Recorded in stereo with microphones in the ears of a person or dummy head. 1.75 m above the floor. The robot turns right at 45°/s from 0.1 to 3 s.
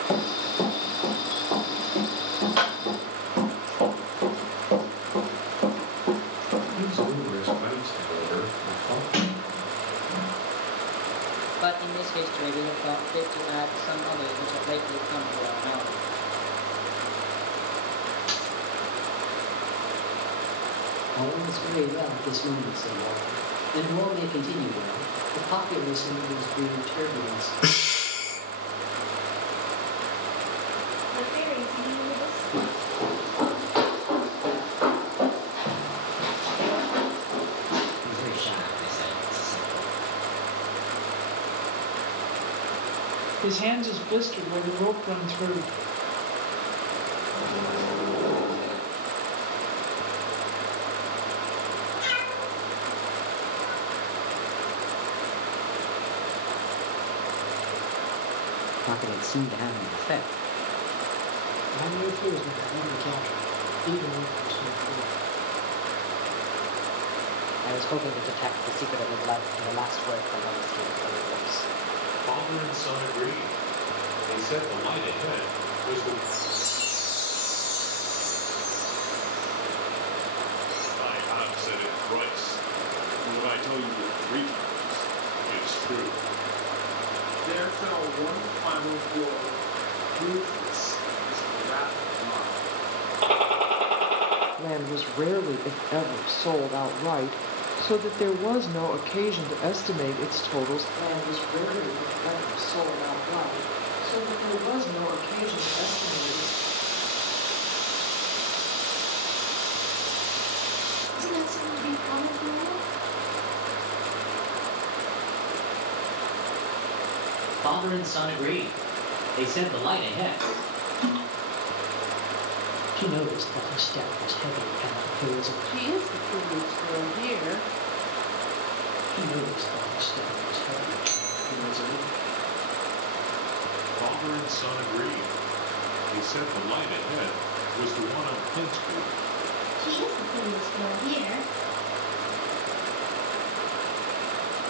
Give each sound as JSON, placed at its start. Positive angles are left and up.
{"t": 0.1, "sound": "running footsteps", "side_deg": 20, "distance_m": 2.5}
{"t": 6.8, "sound": "a man speaking", "side_deg": -50, "distance_m": 1.9}
{"t": 9.1, "sound": "a sliding door", "side_deg": -40, "distance_m": 2.5}
{"t": 11.6, "sound": "a man speaking", "side_deg": 45, "distance_m": 1.4}
{"t": 18.3, "sound": "a dropped coin", "side_deg": -40, "distance_m": 3.5}
{"t": 21.1, "sound": "a man speaking", "side_deg": 70, "distance_m": 4.0}
{"t": 27.6, "sound": "breathing", "side_deg": 70, "distance_m": 0.8}
{"t": 31.1, "sound": "a woman speaking", "side_deg": -80, "distance_m": 2.5}
{"t": 32.5, "sound": "footsteps", "side_deg": 10, "distance_m": 2.5}
{"t": 38.0, "sound": "a man speaking", "side_deg": -40, "distance_m": 1.2}
{"t": 43.4, "sound": "a woman speaking", "side_deg": -45, "distance_m": 0.8}
{"t": 47.3, "sound": "a microwave", "side_deg": -35, "distance_m": 4.5}
{"t": 52.0, "sound": "a cat meowing", "side_deg": 60, "distance_m": 4.5}
{"t": 58.9, "sound": "a man speaking", "side_deg": 55, "distance_m": 0.6}
{"t": 61.7, "sound": "a man speaking", "side_deg": 55, "distance_m": 1.2}
{"t": 67.7, "sound": "a man speaking", "side_deg": 20, "distance_m": 1.1}
{"t": 72.3, "sound": "a man speaking", "side_deg": 45, "distance_m": 2.0}
{"t": 76.2, "sound": "a chime", "side_deg": 15, "distance_m": 2.0}
{"t": 81.0, "sound": "a man speaking", "side_deg": -50, "distance_m": 0.8}
{"t": 87.4, "sound": "a woman speaking", "side_deg": -60, "distance_m": 2.5}
{"t": 93.2, "sound": "a gunshot", "side_deg": -40, "distance_m": 1.3}
{"t": 94.6, "sound": "a woman speaking", "side_deg": 15, "distance_m": 0.7}
{"t": 101.0, "sound": "a woman speaking", "side_deg": 85, "distance_m": 3.5}
{"t": 105.6, "sound": "a hiss", "side_deg": -35, "distance_m": 1.2}
{"t": 111.2, "sound": "a woman speaking", "side_deg": -65, "distance_m": 1.1}
{"t": 117.6, "sound": "a man speaking", "side_deg": -40, "distance_m": 2.0}
{"t": 120.4, "sound": "a toilet flushing", "side_deg": -80, "distance_m": 1.7}
{"t": 123.0, "sound": "a man speaking", "side_deg": 50, "distance_m": 1.4}
{"t": 125.7, "sound": "a woman speaking", "side_deg": 5, "distance_m": 0.8}
{"t": 129.1, "sound": "a man speaking", "side_deg": 50, "distance_m": 2.0}
{"t": 131.0, "sound": "a bell", "side_deg": -35, "distance_m": 0.6}
{"t": 134.0, "sound": "a man speaking", "side_deg": -75, "distance_m": 1.3}
{"t": 139.8, "sound": "a woman speaking", "side_deg": -85, "distance_m": 3.0}